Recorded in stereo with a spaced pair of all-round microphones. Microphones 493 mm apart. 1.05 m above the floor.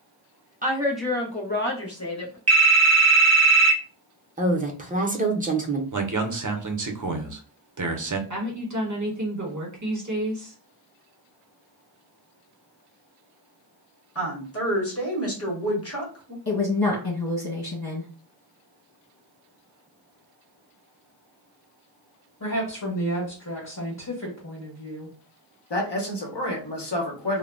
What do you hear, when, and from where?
0.6 s a woman speaking: 15° right (ahead or behind), 0.5 m; by 2.4 s 35° left (ahead or behind), 1.0 m
2.5 s a phone ringing: 30° right (ahead or behind), 1.0 m
4.4 s a woman speaking: 15° right (ahead or behind), 0.5 m
5.9 s a man speaking: 40° right (ahead or behind), 0.6 m
8.3 s a woman speaking: 35° right (ahead or behind), 1.0 m
14.2 s a woman speaking: 30° left (ahead or behind), 1.1 m
16.4 s a woman speaking: 45° left (ahead or behind), 1.3 m
22.4 s a woman speaking: 35° left (ahead or behind), 1.3 m
25.7 s a man speaking: 55° left (ahead or behind), 0.9 m